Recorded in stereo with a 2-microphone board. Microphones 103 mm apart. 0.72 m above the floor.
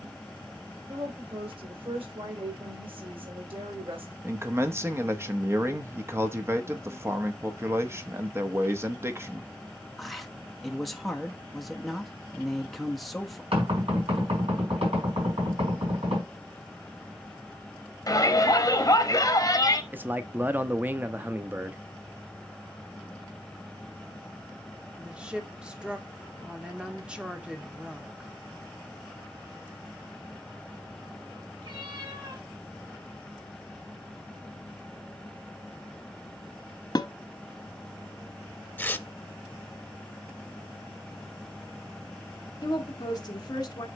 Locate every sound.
0.9 s a woman speaking: 65° right (ahead or behind), 3.5 m
4.2 s a man speaking: 25° right (ahead or behind), 1.0 m
10.0 s a man speaking: centre (ahead or behind), 1.0 m
13.5 s knocking: 85° right, 4 m
18.1 s a shout: 35° left (ahead or behind), 1.1 m
19.9 s a man speaking: 20° right (ahead or behind), 0.5 m
25.0 s a woman speaking: 10° right (ahead or behind), 1.3 m
31.6 s a cat meowing: 60° right (ahead or behind), 3 m
37.0 s dishes clattering: 45° left (ahead or behind), 0.8 m
38.8 s tearing paper: 20° left (ahead or behind), 0.6 m
42.6 s a woman speaking: 45° left (ahead or behind), 1.5 m